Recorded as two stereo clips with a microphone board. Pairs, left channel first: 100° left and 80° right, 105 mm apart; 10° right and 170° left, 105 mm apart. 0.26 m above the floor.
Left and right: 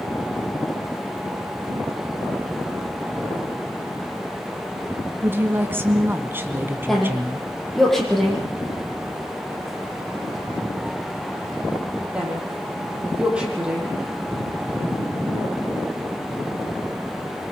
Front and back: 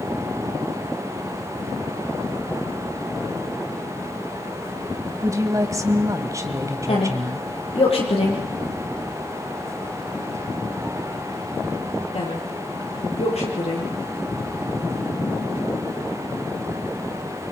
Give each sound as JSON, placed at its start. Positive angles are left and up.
{"t": 5.2, "sound": "a woman speaking", "azimuth_deg": -140, "distance_m": 2.0}
{"t": 6.9, "sound": "a woman speaking", "azimuth_deg": 15, "distance_m": 8.5}
{"t": 12.1, "sound": "a woman speaking", "azimuth_deg": 0, "distance_m": 9.0}